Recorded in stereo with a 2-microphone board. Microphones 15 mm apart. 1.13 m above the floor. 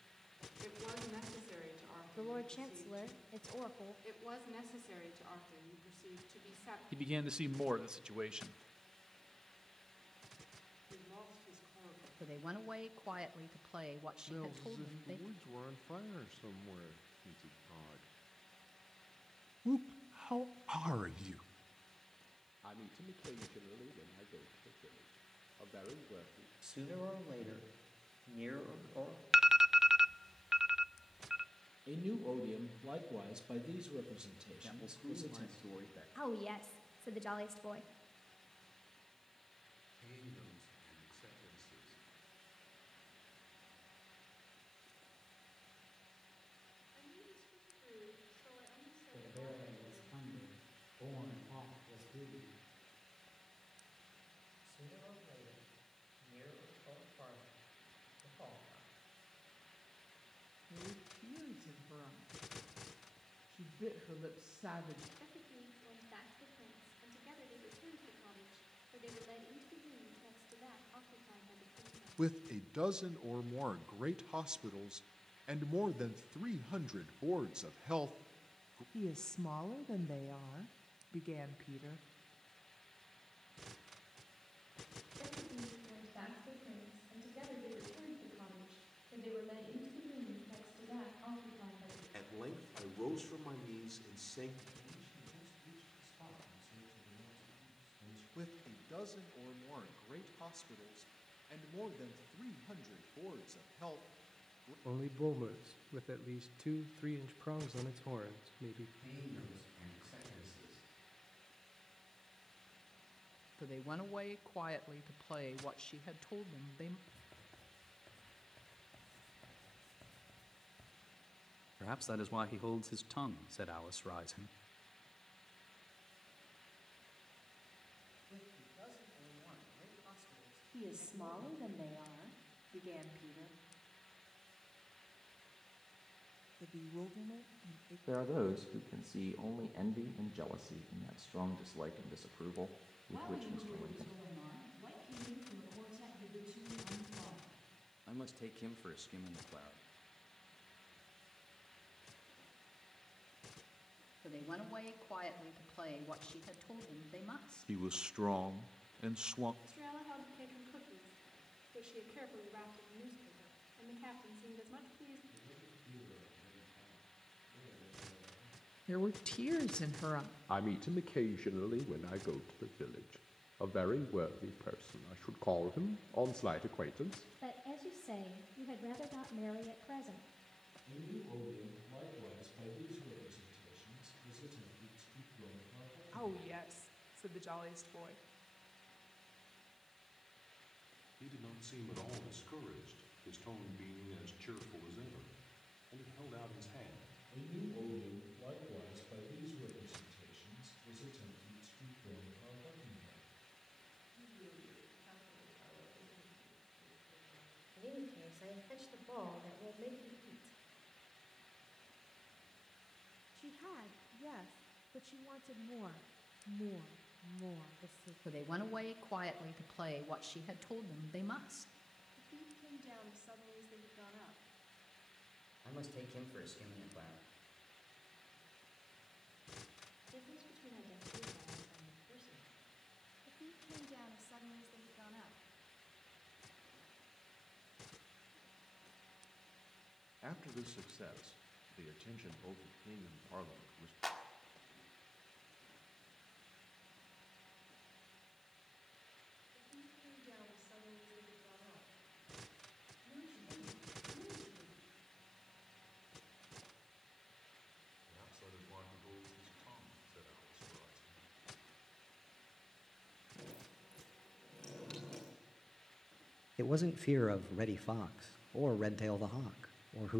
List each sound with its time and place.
0.6 s a woman speaking: 75° right (ahead or behind), 4.5 m
2.2 s a woman speaking: 60° left (ahead or behind), 1.4 m
4.0 s a woman speaking: 20° left (ahead or behind), 3 m
6.9 s a man speaking: 65° right (ahead or behind), 0.8 m
10.9 s a woman speaking: 65° right (ahead or behind), 3.5 m
12.2 s a woman speaking: 50° right (ahead or behind), 1.0 m
14.2 s a man speaking: 30° left (ahead or behind), 0.9 m
19.6 s a man speaking: 45° right (ahead or behind), 0.7 m
22.6 s a man speaking: 5° right (ahead or behind), 1.1 m
26.6 s a man speaking: 50° right (ahead or behind), 2.5 m
29.3 s an alarm: 25° right (ahead or behind), 0.5 m
31.9 s a man speaking: 65° right (ahead or behind), 1.9 m
34.6 s a man speaking: 80° left, 1.5 m
36.1 s a woman speaking: 35° left (ahead or behind), 1.3 m
40.0 s a man speaking: 30° left (ahead or behind), 4 m
47.0 s a woman speaking: 70° left (ahead or behind), 5 m
49.1 s a man speaking: 30° right (ahead or behind), 5 m
54.6 s a man speaking: 5° right (ahead or behind), 5.5 m
60.7 s a woman speaking: 70° right (ahead or behind), 1.4 m
65.2 s a woman speaking: 25° right (ahead or behind), 4 m
72.2 s a man speaking: 50° right (ahead or behind), 0.7 m
78.9 s a woman speaking: 50° left (ahead or behind), 0.7 m
85.2 s a woman speaking: 45° right (ahead or behind), 7 m
92.1 s a man speaking: 10° left (ahead or behind), 2.5 m
94.8 s a man speaking: centre (ahead or behind), 8.5 m
98.3 s a man speaking: 25° left (ahead or behind), 1.7 m
104.8 s a man speaking: 45° right (ahead or behind), 0.7 m
109.0 s a man speaking: 30° right (ahead or behind), 7.5 m
113.6 s a woman speaking: 55° left (ahead or behind), 0.7 m
117.1 s writing: 20° right (ahead or behind), 2.5 m
121.8 s a man speaking: 35° left (ahead or behind), 0.6 m
128.3 s a man speaking: 40° right (ahead or behind), 5.5 m
130.7 s a woman speaking: 75° right (ahead or behind), 2.5 m
136.6 s a woman speaking: 15° right (ahead or behind), 0.9 m
138.1 s a man speaking: 35° right (ahead or behind), 1.0 m
143.1 s a woman speaking: 75° right (ahead or behind), 9 m
148.1 s a man speaking: 5° left (ahead or behind), 1.3 m
154.2 s a woman speaking: 80° left, 2 m
157.7 s a man speaking: 65° right (ahead or behind), 0.6 m
159.6 s a woman speaking: 75° right (ahead or behind), 3.5 m
165.3 s a man speaking: 45° right (ahead or behind), 6 m
168.9 s a woman speaking: 75° left (ahead or behind), 0.8 m
170.5 s a man speaking: 75° left (ahead or behind), 0.7 m
177.4 s a woman speaking: 25° left (ahead or behind), 1.3 m
180.9 s a man speaking: 45° right (ahead or behind), 7.5 m
186.1 s a woman speaking: centre (ahead or behind), 1.5 m
191.2 s a man speaking: 35° left (ahead or behind), 3.5 m
197.3 s a man speaking: 15° right (ahead or behind), 4.5 m
204.2 s a woman speaking: 35° left (ahead or behind), 8.5 m
207.8 s a woman speaking: 20° right (ahead or behind), 3.5 m
213.3 s a woman speaking: 5° right (ahead or behind), 1.0 m
218.2 s a woman speaking: centre (ahead or behind), 1.3 m
222.2 s a woman speaking: 85° right, 2.5 m
225.6 s a man speaking: 15° left (ahead or behind), 4.5 m
230.1 s a woman speaking: 65° right (ahead or behind), 4 m
233.3 s a woman speaking: 20° right (ahead or behind), 2.5 m
240.2 s a man speaking: 65° right (ahead or behind), 1.6 m
244.0 s a clap: 10° left (ahead or behind), 1.7 m
249.5 s a woman speaking: 65° right (ahead or behind), 6 m
253.1 s a woman speaking: 80° right, 4.5 m
258.1 s a man speaking: 80° right, 4.5 m
263.4 s dripping: 45° left (ahead or behind), 10 m
266.6 s a man speaking: 25° left (ahead or behind), 0.6 m